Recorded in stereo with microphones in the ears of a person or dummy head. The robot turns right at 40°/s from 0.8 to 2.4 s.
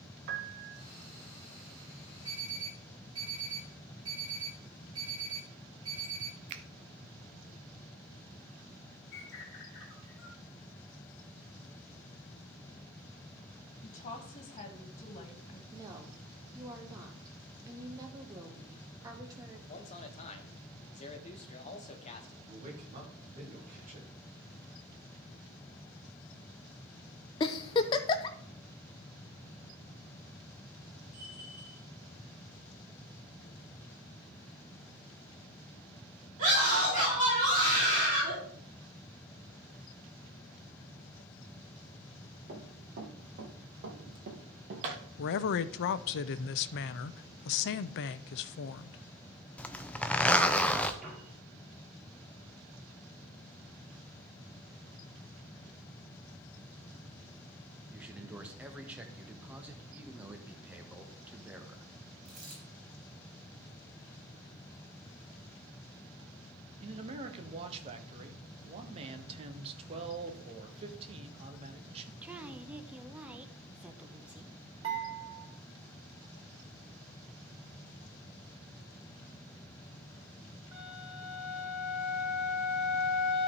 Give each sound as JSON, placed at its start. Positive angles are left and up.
{"t": 0.3, "sound": "a piano", "side_deg": -60, "distance_m": 0.9}
{"t": 2.2, "sound": "an alarm", "side_deg": -15, "distance_m": 6.0}
{"t": 6.5, "sound": "a finger snap", "side_deg": -35, "distance_m": 0.8}
{"t": 9.1, "sound": "a bird", "side_deg": 65, "distance_m": 1.8}
{"t": 13.8, "sound": "a woman speaking", "side_deg": 35, "distance_m": 1.7}
{"t": 15.7, "sound": "a woman speaking", "side_deg": -20, "distance_m": 0.9}
{"t": 19.7, "sound": "a man speaking", "side_deg": 35, "distance_m": 1.2}
{"t": 22.5, "sound": "a man speaking", "side_deg": -40, "distance_m": 2.5}
{"t": 27.4, "sound": "a giggle", "side_deg": 25, "distance_m": 0.7}
{"t": 31.1, "sound": "a bell", "side_deg": -40, "distance_m": 5.5}
{"t": 36.4, "sound": "a scream", "side_deg": -45, "distance_m": 4.0}
{"t": 42.5, "sound": "running footsteps", "side_deg": -50, "distance_m": 3.5}
{"t": 45.2, "sound": "a man speaking", "side_deg": 60, "distance_m": 0.5}
{"t": 49.6, "sound": "a zipper", "side_deg": 5, "distance_m": 0.5}
{"t": 51.0, "sound": "a piano", "side_deg": -5, "distance_m": 5.0}
{"t": 57.9, "sound": "a man speaking", "side_deg": -10, "distance_m": 1.3}
{"t": 62.2, "sound": "a dropped coin", "side_deg": -40, "distance_m": 5.0}
{"t": 66.8, "sound": "a man speaking", "side_deg": -35, "distance_m": 1.0}
{"t": 72.2, "sound": "a woman speaking", "side_deg": -5, "distance_m": 1.0}
{"t": 74.8, "sound": "dishes clattering", "side_deg": -30, "distance_m": 3.5}
{"t": 80.7, "sound": "a flute", "side_deg": -30, "distance_m": 5.0}